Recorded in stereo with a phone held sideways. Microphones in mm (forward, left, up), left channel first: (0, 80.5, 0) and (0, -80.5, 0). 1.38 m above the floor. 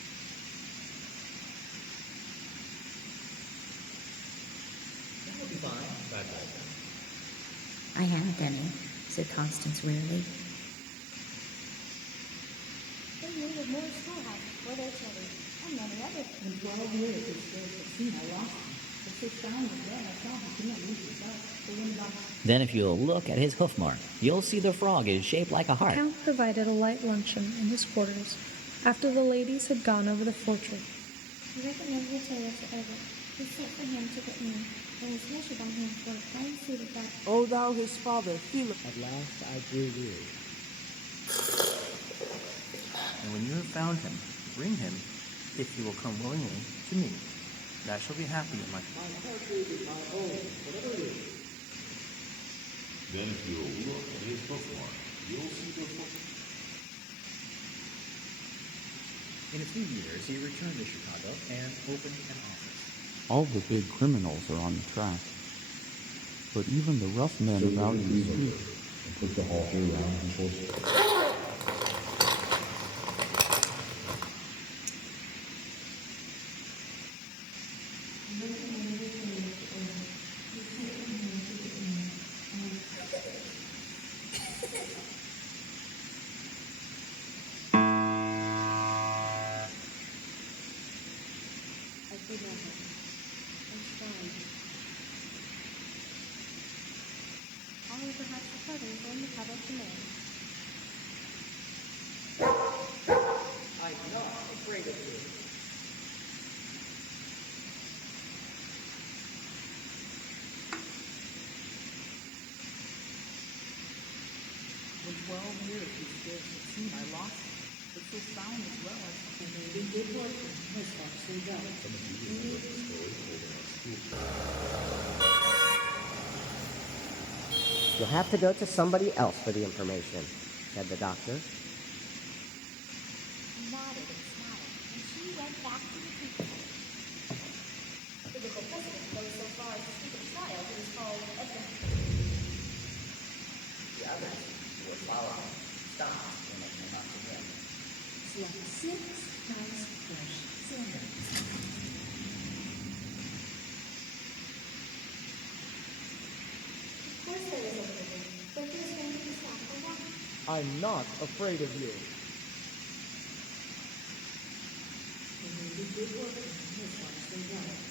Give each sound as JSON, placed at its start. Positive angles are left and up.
{"t": 5.3, "sound": "a man speaking", "side_deg": -65, "distance_m": 4.5}
{"t": 8.0, "sound": "a woman speaking", "side_deg": 75, "distance_m": 1.3}
{"t": 13.2, "sound": "a woman speaking", "side_deg": 20, "distance_m": 3.0}
{"t": 16.4, "sound": "a man speaking", "side_deg": -55, "distance_m": 3.0}
{"t": 22.4, "sound": "a man speaking", "side_deg": -50, "distance_m": 0.5}
{"t": 25.8, "sound": "a woman speaking", "side_deg": -60, "distance_m": 0.6}
{"t": 31.6, "sound": "a woman speaking", "side_deg": -60, "distance_m": 2.5}
{"t": 37.3, "sound": "a woman speaking", "side_deg": -35, "distance_m": 0.5}
{"t": 38.8, "sound": "a man speaking", "side_deg": 60, "distance_m": 0.8}
{"t": 41.3, "sound": "a gasp", "side_deg": 25, "distance_m": 3.5}
{"t": 43.2, "sound": "a man speaking", "side_deg": 15, "distance_m": 1.3}
{"t": 48.9, "sound": "a man speaking", "side_deg": -45, "distance_m": 3.5}
{"t": 53.1, "sound": "a man speaking", "side_deg": -60, "distance_m": 2.5}
{"t": 56.1, "sound": "a ringtone", "side_deg": -75, "distance_m": 2.0}
{"t": 59.5, "sound": "a man speaking", "side_deg": -80, "distance_m": 1.3}
{"t": 63.3, "sound": "a man speaking", "side_deg": -35, "distance_m": 0.5}
{"t": 67.5, "sound": "a man speaking", "side_deg": -60, "distance_m": 3.0}
{"t": 70.7, "sound": "a zipper", "side_deg": -30, "distance_m": 1.6}
{"t": 74.9, "sound": "a clink", "side_deg": -45, "distance_m": 0.6}
{"t": 78.3, "sound": "a woman speaking", "side_deg": -25, "distance_m": 9.0}
{"t": 82.9, "sound": "a cough", "side_deg": 75, "distance_m": 6.5}
{"t": 87.7, "sound": "a piano", "side_deg": -45, "distance_m": 1.0}
{"t": 92.1, "sound": "a woman speaking", "side_deg": -55, "distance_m": 2.5}
{"t": 97.9, "sound": "a woman speaking", "side_deg": -5, "distance_m": 3.5}
{"t": 102.4, "sound": "a dog barking", "side_deg": -75, "distance_m": 6.5}
{"t": 103.8, "sound": "a woman speaking", "side_deg": 75, "distance_m": 5.5}
{"t": 110.7, "sound": "a thud", "side_deg": 0, "distance_m": 1.8}
{"t": 115.0, "sound": "a man speaking", "side_deg": 10, "distance_m": 2.5}
{"t": 119.4, "sound": "a woman speaking", "side_deg": -60, "distance_m": 4.0}
{"t": 121.8, "sound": "a man speaking", "side_deg": 80, "distance_m": 4.5}
{"t": 124.1, "sound": "a car horn", "side_deg": -25, "distance_m": 3.0}
{"t": 128.0, "sound": "a man speaking", "side_deg": 15, "distance_m": 0.7}
{"t": 133.6, "sound": "a woman speaking", "side_deg": -30, "distance_m": 2.5}
{"t": 136.4, "sound": "footsteps", "side_deg": 0, "distance_m": 3.0}
{"t": 138.3, "sound": "a woman speaking", "side_deg": -15, "distance_m": 7.5}
{"t": 141.8, "sound": "an explosion", "side_deg": 70, "distance_m": 5.5}
{"t": 143.9, "sound": "a man speaking", "side_deg": 80, "distance_m": 6.5}
{"t": 148.2, "sound": "a woman speaking", "side_deg": 75, "distance_m": 4.0}
{"t": 151.2, "sound": "a splash", "side_deg": 65, "distance_m": 3.5}
{"t": 157.1, "sound": "a woman speaking", "side_deg": -50, "distance_m": 6.5}
{"t": 160.5, "sound": "a woman speaking", "side_deg": 30, "distance_m": 1.0}
{"t": 165.4, "sound": "a woman speaking", "side_deg": -35, "distance_m": 4.0}